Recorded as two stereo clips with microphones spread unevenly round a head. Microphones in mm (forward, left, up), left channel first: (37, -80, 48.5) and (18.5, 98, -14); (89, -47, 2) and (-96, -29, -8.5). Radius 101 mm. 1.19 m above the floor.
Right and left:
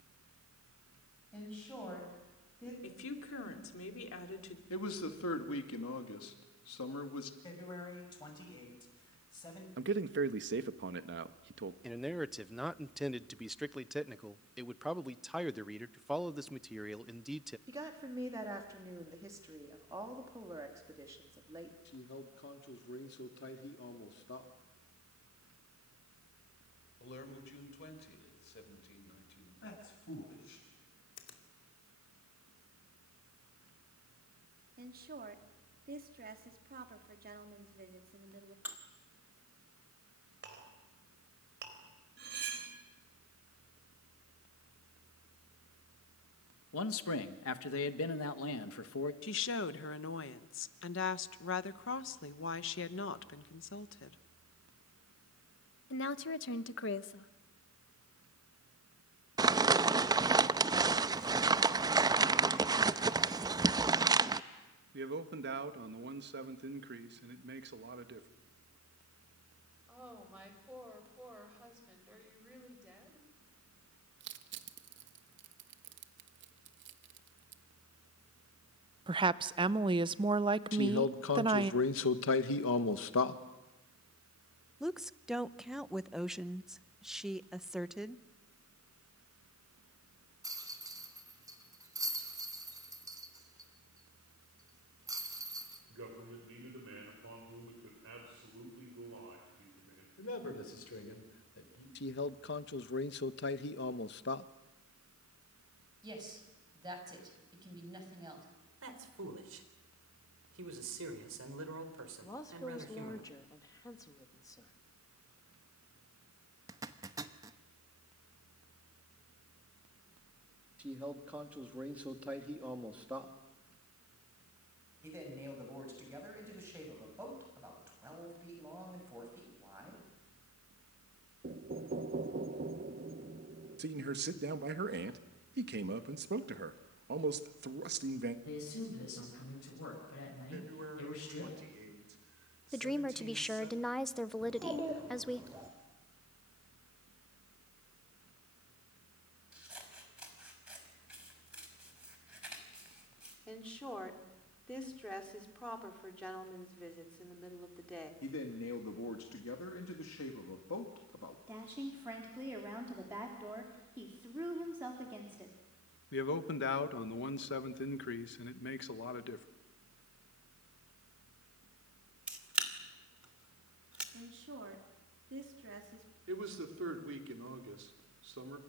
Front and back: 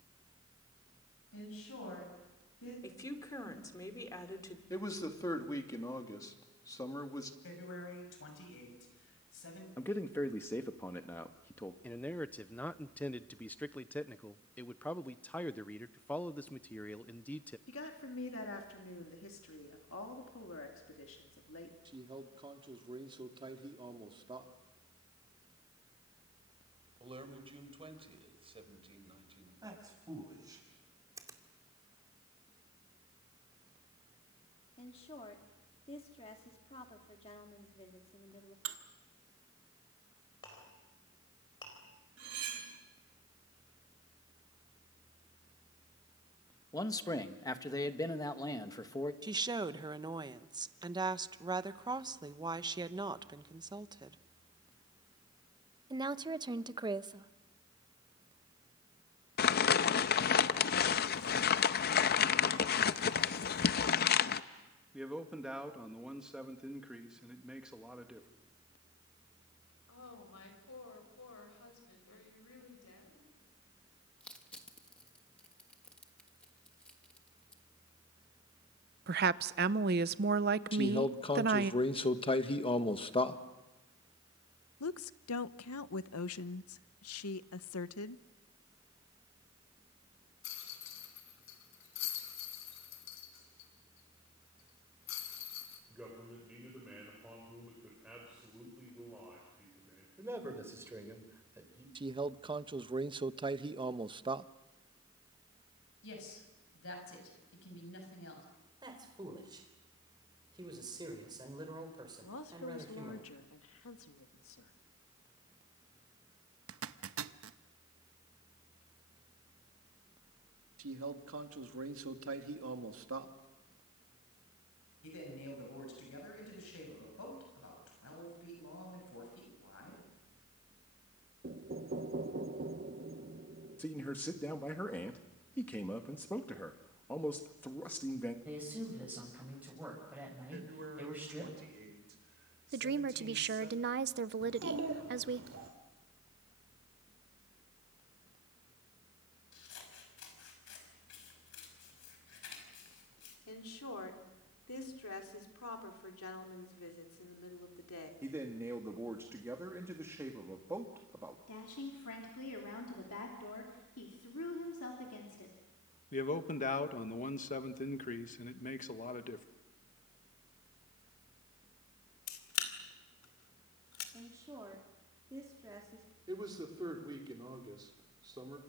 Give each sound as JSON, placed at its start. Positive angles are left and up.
{"t": 1.3, "sound": "a woman speaking", "azimuth_deg": 0, "distance_m": 8.0}
{"t": 2.8, "sound": "a woman speaking", "azimuth_deg": -75, "distance_m": 3.0}
{"t": 4.7, "sound": "a man speaking", "azimuth_deg": -80, "distance_m": 2.5}
{"t": 7.4, "sound": "a man speaking", "azimuth_deg": -20, "distance_m": 7.0}
{"t": 9.8, "sound": "a man speaking", "azimuth_deg": 75, "distance_m": 1.1}
{"t": 11.8, "sound": "a man speaking", "azimuth_deg": 75, "distance_m": 0.5}
{"t": 17.7, "sound": "a woman speaking", "azimuth_deg": 25, "distance_m": 2.5}
{"t": 21.9, "sound": "a man speaking", "azimuth_deg": -120, "distance_m": 2.0}
{"t": 27.0, "sound": "a man speaking", "azimuth_deg": -125, "distance_m": 4.5}
{"t": 29.6, "sound": "a man speaking", "azimuth_deg": -115, "distance_m": 6.5}
{"t": 31.2, "sound": "a finger snap", "azimuth_deg": -110, "distance_m": 2.5}
{"t": 34.8, "sound": "a woman speaking", "azimuth_deg": 60, "distance_m": 2.5}
{"t": 38.6, "sound": "dishes clattering", "azimuth_deg": 180, "distance_m": 1.7}
{"t": 40.4, "sound": "a clink", "azimuth_deg": 65, "distance_m": 4.0}
{"t": 42.2, "sound": "cutlery clinking", "azimuth_deg": 140, "distance_m": 3.0}
{"t": 46.7, "sound": "a man speaking", "azimuth_deg": -75, "distance_m": 1.6}
{"t": 49.2, "sound": "a woman speaking", "azimuth_deg": -120, "distance_m": 1.0}
{"t": 55.9, "sound": "a woman speaking", "azimuth_deg": -115, "distance_m": 0.9}
{"t": 59.4, "sound": "crumpling", "azimuth_deg": 15, "distance_m": 0.6}
{"t": 64.9, "sound": "a man speaking", "azimuth_deg": 90, "distance_m": 1.8}
{"t": 69.9, "sound": "a woman speaking", "azimuth_deg": 10, "distance_m": 7.0}
{"t": 74.2, "sound": "crushing", "azimuth_deg": 80, "distance_m": 1.3}
{"t": 79.1, "sound": "a woman speaking", "azimuth_deg": 145, "distance_m": 0.6}
{"t": 80.7, "sound": "a man speaking", "azimuth_deg": -70, "distance_m": 1.5}
{"t": 84.8, "sound": "a woman speaking", "azimuth_deg": 15, "distance_m": 0.8}
{"t": 90.4, "sound": "a rattle", "azimuth_deg": 20, "distance_m": 3.0}
{"t": 95.9, "sound": "a man speaking", "azimuth_deg": 90, "distance_m": 5.0}
{"t": 100.2, "sound": "a man speaking", "azimuth_deg": -110, "distance_m": 5.0}
{"t": 102.0, "sound": "a man speaking", "azimuth_deg": -120, "distance_m": 0.8}
{"t": 106.0, "sound": "a woman speaking", "azimuth_deg": 25, "distance_m": 6.0}
{"t": 108.8, "sound": "a man speaking", "azimuth_deg": 105, "distance_m": 4.0}
{"t": 112.2, "sound": "a woman speaking", "azimuth_deg": -10, "distance_m": 2.5}
{"t": 116.7, "sound": "a zipper", "azimuth_deg": 175, "distance_m": 0.9}
{"t": 120.8, "sound": "a man speaking", "azimuth_deg": 175, "distance_m": 2.0}
{"t": 125.0, "sound": "a man speaking", "azimuth_deg": 20, "distance_m": 6.5}
{"t": 131.4, "sound": "knocking", "azimuth_deg": 130, "distance_m": 0.9}
{"t": 133.8, "sound": "a man speaking", "azimuth_deg": 75, "distance_m": 1.7}
{"t": 138.4, "sound": "a man speaking", "azimuth_deg": -105, "distance_m": 6.5}
{"t": 140.5, "sound": "a man speaking", "azimuth_deg": 130, "distance_m": 4.5}
{"t": 142.7, "sound": "a woman speaking", "azimuth_deg": 175, "distance_m": 0.7}
{"t": 144.4, "sound": "a child speaking", "azimuth_deg": 180, "distance_m": 2.0}
{"t": 149.5, "sound": "scissors", "azimuth_deg": 10, "distance_m": 5.5}
{"t": 153.5, "sound": "a woman speaking", "azimuth_deg": 5, "distance_m": 3.5}
{"t": 158.2, "sound": "a man speaking", "azimuth_deg": -110, "distance_m": 1.9}
{"t": 161.5, "sound": "a woman speaking", "azimuth_deg": 20, "distance_m": 3.0}
{"t": 166.1, "sound": "a man speaking", "azimuth_deg": -55, "distance_m": 1.5}
{"t": 172.3, "sound": "a camera shutter", "azimuth_deg": 10, "distance_m": 2.5}
{"t": 174.1, "sound": "a woman speaking", "azimuth_deg": 100, "distance_m": 3.0}
{"t": 176.3, "sound": "a man speaking", "azimuth_deg": 105, "distance_m": 3.0}